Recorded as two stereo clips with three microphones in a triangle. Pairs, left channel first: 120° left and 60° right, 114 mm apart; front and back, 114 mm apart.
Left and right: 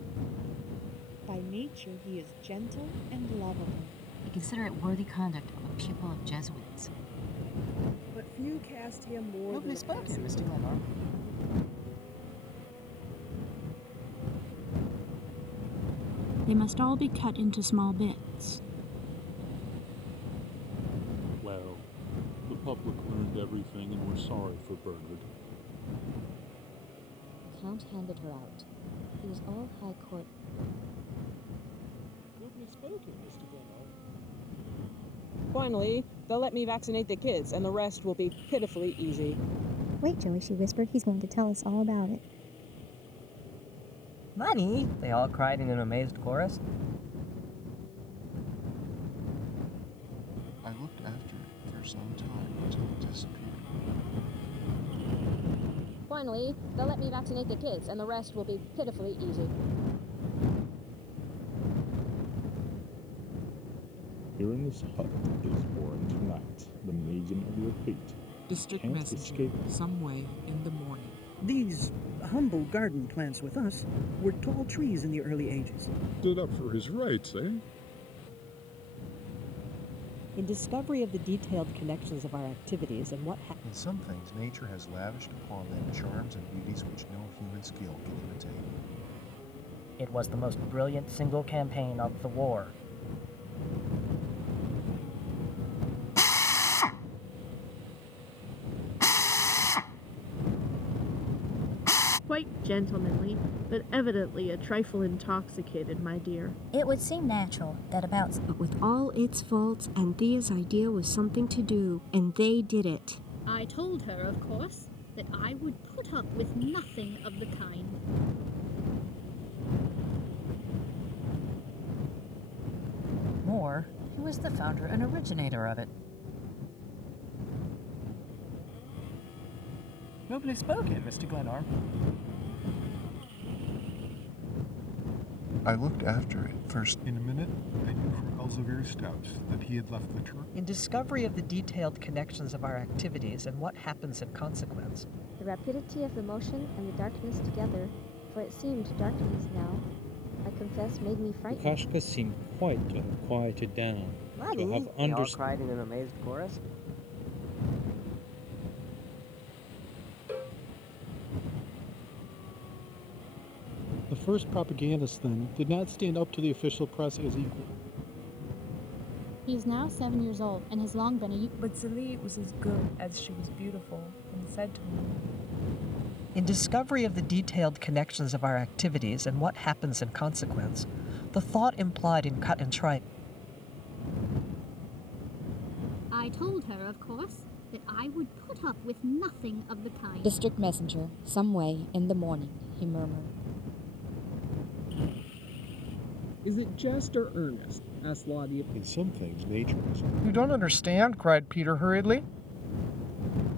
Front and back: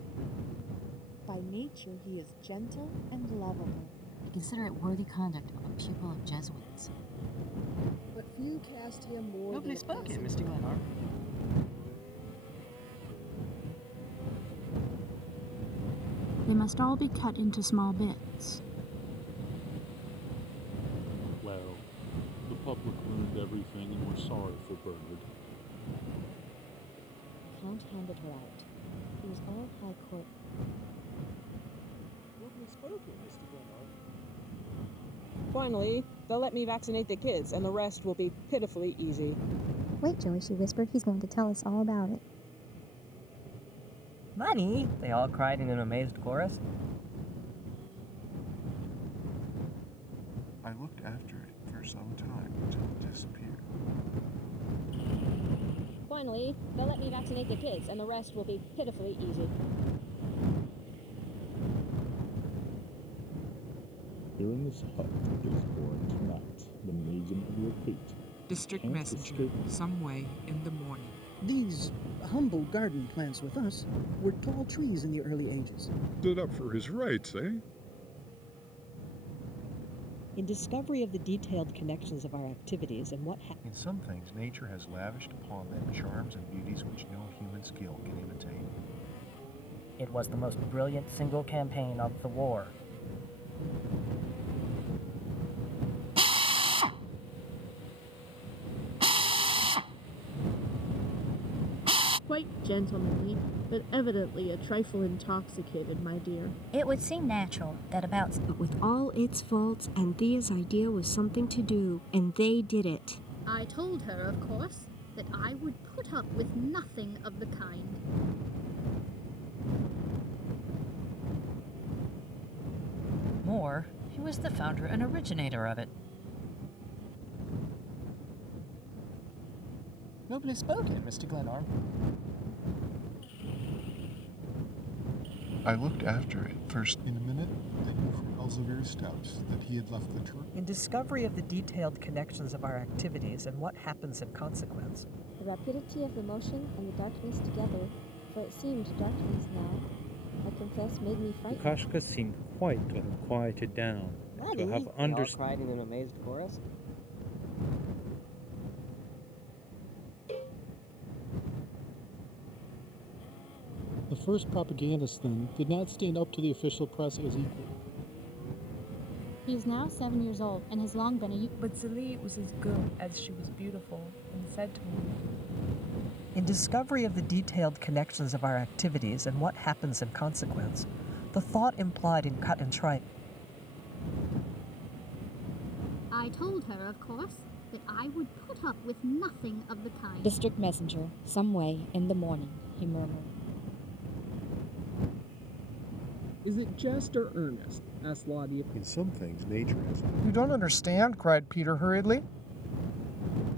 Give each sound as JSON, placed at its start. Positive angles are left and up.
{"t": 1.3, "sound": "a woman speaking", "azimuth_deg": -50}
{"t": 4.3, "sound": "a woman speaking", "azimuth_deg": 40}
{"t": 8.1, "sound": "a woman speaking", "azimuth_deg": 50}
{"t": 9.5, "sound": "a man speaking", "azimuth_deg": 75}
{"t": 16.5, "sound": "a woman speaking", "azimuth_deg": -50}
{"t": 21.4, "sound": "a man speaking", "azimuth_deg": -30}
{"t": 27.4, "sound": "a woman speaking", "azimuth_deg": -15}
{"t": 32.4, "sound": "a man speaking", "azimuth_deg": -65}
{"t": 35.5, "sound": "a woman speaking", "azimuth_deg": 60}
{"t": 40.0, "sound": "a woman speaking", "azimuth_deg": -55}
{"t": 44.4, "sound": "a man speaking", "azimuth_deg": 140}
{"t": 50.6, "sound": "a man speaking", "azimuth_deg": -60}
{"t": 56.1, "sound": "a woman speaking", "azimuth_deg": -5}
{"t": 64.4, "sound": "a man speaking", "azimuth_deg": 30}
{"t": 68.5, "sound": "a woman speaking", "azimuth_deg": -85}
{"t": 71.4, "sound": "a man speaking", "azimuth_deg": 50}
{"t": 76.2, "sound": "a man speaking", "azimuth_deg": 85}
{"t": 80.4, "sound": "a man speaking", "azimuth_deg": 10}
{"t": 83.6, "sound": "a man speaking", "azimuth_deg": 120}
{"t": 90.0, "sound": "a man speaking", "azimuth_deg": 55}
{"t": 96.2, "sound": "a drill", "azimuth_deg": 175}
{"t": 102.3, "sound": "a woman speaking", "azimuth_deg": 40}
{"t": 106.7, "sound": "a woman speaking", "azimuth_deg": 100}
{"t": 108.5, "sound": "a woman speaking", "azimuth_deg": -25}
{"t": 113.5, "sound": "a woman speaking", "azimuth_deg": 130}
{"t": 123.4, "sound": "a woman speaking", "azimuth_deg": -95}
{"t": 130.3, "sound": "a man speaking", "azimuth_deg": -175}
{"t": 135.7, "sound": "a man speaking", "azimuth_deg": 110}
{"t": 137.1, "sound": "a man speaking", "azimuth_deg": -170}
{"t": 140.6, "sound": "a man speaking", "azimuth_deg": -175}
{"t": 145.4, "sound": "a woman speaking", "azimuth_deg": 40}
{"t": 151.5, "sound": "a man speaking", "azimuth_deg": -70}
{"t": 154.4, "sound": "a man speaking", "azimuth_deg": 5}
{"t": 160.3, "sound": "a cowbell", "azimuth_deg": 15}
{"t": 164.1, "sound": "a man speaking", "azimuth_deg": 40}
{"t": 169.5, "sound": "a woman speaking", "azimuth_deg": -30}
{"t": 171.6, "sound": "a woman speaking", "azimuth_deg": 145}
{"t": 176.3, "sound": "a man speaking", "azimuth_deg": 40}
{"t": 186.1, "sound": "a woman speaking", "azimuth_deg": -40}
{"t": 190.2, "sound": "a woman speaking", "azimuth_deg": -20}
{"t": 196.4, "sound": "a woman speaking", "azimuth_deg": 145}
{"t": 198.7, "sound": "a man speaking", "azimuth_deg": -65}
{"t": 200.2, "sound": "a man speaking", "azimuth_deg": 5}